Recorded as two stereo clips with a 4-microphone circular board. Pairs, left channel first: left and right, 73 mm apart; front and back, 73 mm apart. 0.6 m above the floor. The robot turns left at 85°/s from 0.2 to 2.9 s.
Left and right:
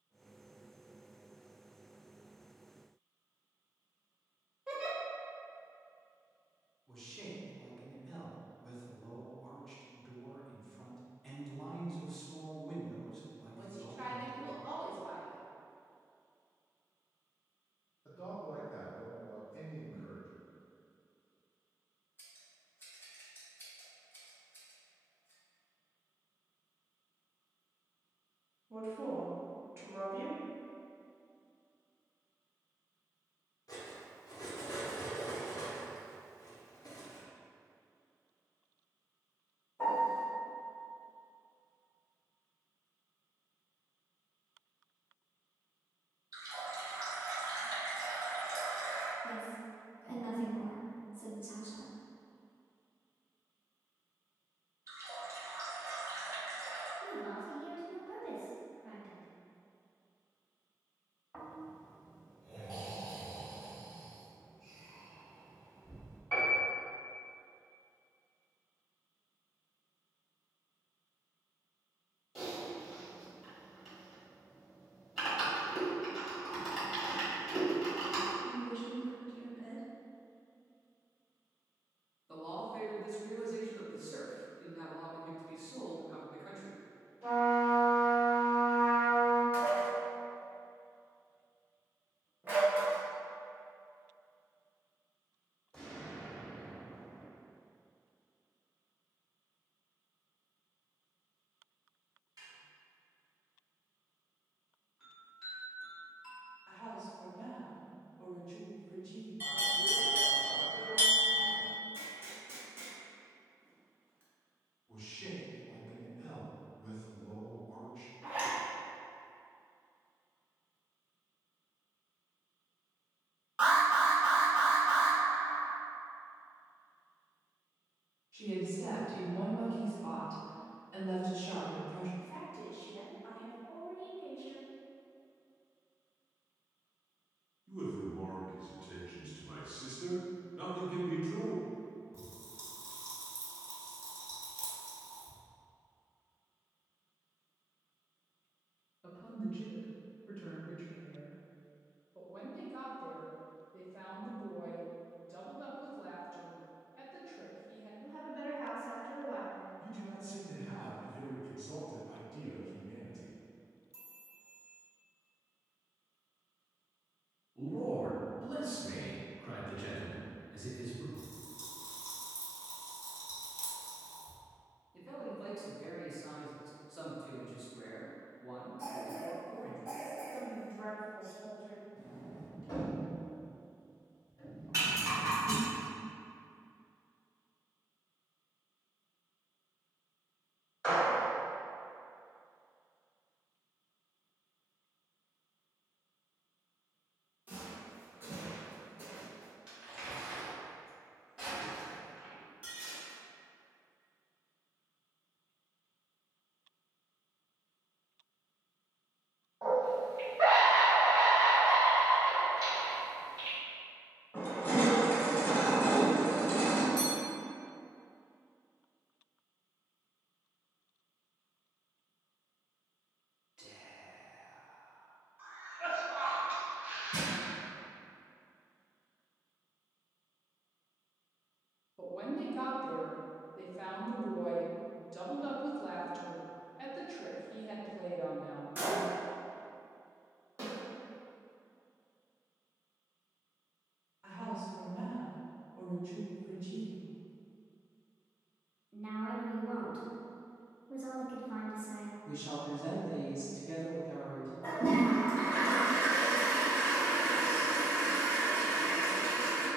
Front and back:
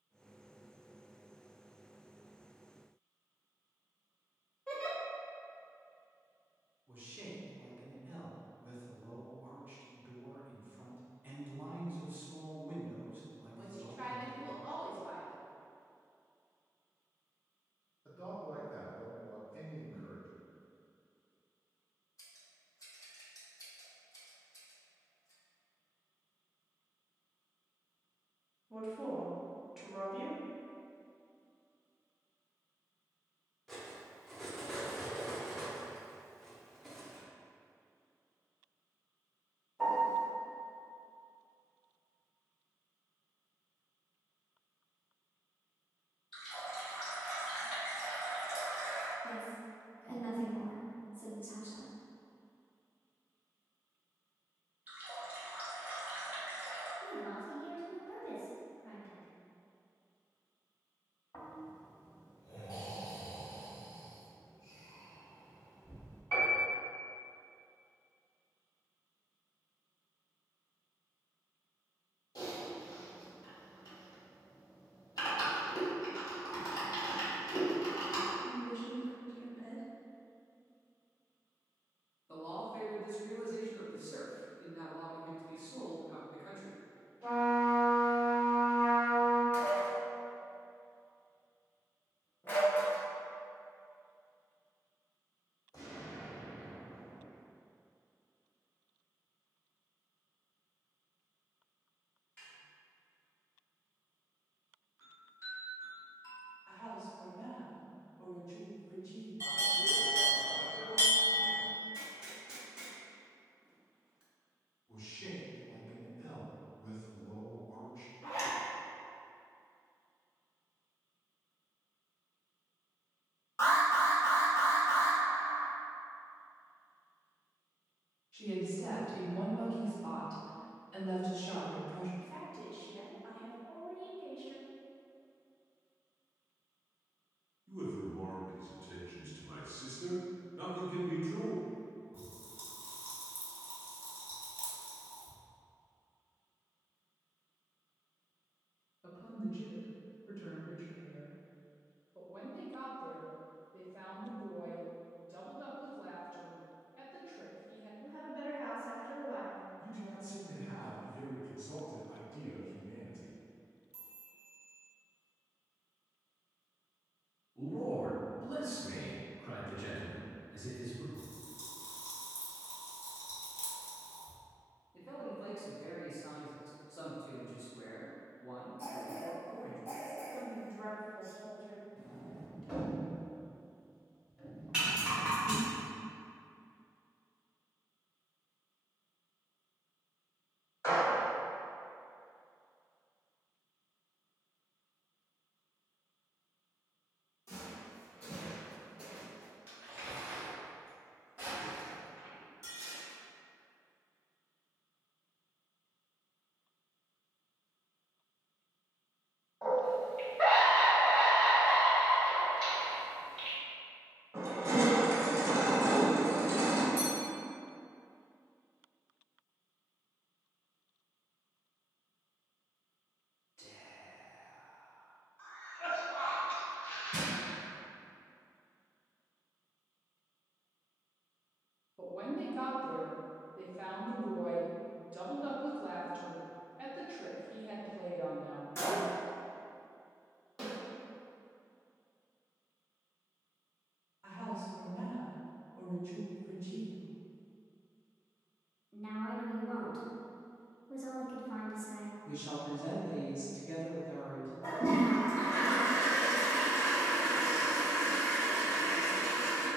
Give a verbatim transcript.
Was shaped like an L with a low arched door in front and lines of small windows like a Was he trying to you will balcony. always find it. A dog like that don't want any encouragement. What for? To rob you? Yes, and nothing more, said Natasha. You lost me here to no purpose, cried Duncan. You wish me to come to your bed? The law favored this realization of the serf in not allowing him to be sold out of the country. As for now, Oraju Rajiv. Was shaped like an L with a low arched. She had stepped in one lucky spot and left a sharp impression. The fact is, Shen, I have already engaged her. You have remarked his attentions to my sister? Nothing can be true. Upon the jib, returned Richard Hare. But when they got there, they found the boy doubled up with laughter at the trick he had. We'll have a better house after a while. You do not seem to have a very exalted idea of humanity. Lord, bless me, cried the gentleman, as if his boots. It fell in flakes of various sizes, some two inches square, one, three, or four inches. Something dreadful, poultry. But when they got there, they found the boy doubled up with laughter at the trick he had played on them. As for now, Oraju Rajiv. Now I know you won't, was all I could find to say. We shall present these together with our return.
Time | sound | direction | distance
4.7 | a giggle | 35° right | 0.6 m
6.9 | a man speaking | 170° left | 0.6 m
13.6 | a woman speaking | 130° right | 0.7 m
18.1 | a man speaking | 55° left | 0.7 m
22.2 | scissors | 30° left | 0.6 m
28.7 | a woman speaking | 100° right | 0.7 m
33.7 | cutlery clinking | 90° left | 0.6 m
39.8 | a piano | 100° left | 0.9 m
46.3 | a running tap | 85° right | 1.3 m
49.2 | a woman speaking | 50° left | 0.7 m
54.9 | a running tap | 120° right | 0.7 m
57.0 | a woman speaking | 10° right | 0.6 m
61.3 | snoring | straight ahead | 1.2 m
66.3 | a piano | 40° left | 1.3 m
72.3 | typing on a keyboard | straight ahead | 1.2 m
78.4 | a woman speaking | 10° left | 1.8 m
82.3 | a man speaking | 5° right | 1.1 m
87.2 | a trumpet | 130° right | 1.4 m
89.5 | dishes clattering | 45° right | 0.6 m
95.7 | an explosion | 10° left | 1.3 m
102.4 | a snare drum | 65° right | 1.2 m
105.0 | a chime | straight ahead | 1.4 m
106.7 | a woman speaking | 10° left | 1.5 m
109.4 | a bell | 145° right | 0.5 m
111.9 | a gunshot | 115° right | 0.6 m
114.9 | a man speaking | 5° left | 1.1 m
118.2 | a zipper | 30° right | 0.7 m
123.6 | an alarm | 20° right | 0.7 m
128.3 | a woman speaking | 75° right | 1.6 m
132.2 | a woman speaking | 75° left | 0.9 m
137.7 | a man speaking | 155° right | 0.7 m
142.1 | a pop | 130° right | 0.7 m
149.0 | a woman speaking | 20° left | 1.0 m
152.2 | a woman speaking | 115° right | 0.9 m
158.0 | a woman speaking | 130° right | 1.2 m
159.8 | a man speaking | 10° left | 1.7 m
163.9 | a chime | 105° right | 1.0 m
167.6 | a man speaking | 15° right | 1.1 m
171.1 | a pop | 40° left | 1.0 m
174.9 | a man speaking | 5° right | 0.9 m
178.8 | a cough | 155° right | 1.3 m
180.3 | a woman speaking | 135° left | 0.8 m
182.0 | a sliding door | 90° left | 0.8 m
184.7 | a rattle | 105° right | 1.0 m
190.8 | a gunshot | 20° left | 1.6 m
197.5 | footsteps | 30° right | 0.9 m
199.7 | crumpling | 155° right | 1.0 m
202.6 | dishes clattering | 155° right | 0.7 m
209.6 | a scream | 80° right | 1.4 m
214.3 | crushing | 140° left | 0.6 m
217.0 | a bell | 15° left | 1.0 m
223.6 | whispering | 15° right | 1.4 m
225.4 | a cough | 45° right | 0.6 m
227.1 | crushing | 80° left | 1.2 m
232.0 | a woman speaking | 170° left | 0.6 m
238.8 | a door slam | 35° right | 0.8 m
240.6 | a snare drum | 90° right | 1.4 m
244.2 | a woman speaking | 150° right | 1.1 m
248.9 | a woman speaking | 70° right | 0.5 m
252.2 | a woman speaking | 45° left | 1.4 m
254.6 | a toilet flushing | 35° left | 0.7 m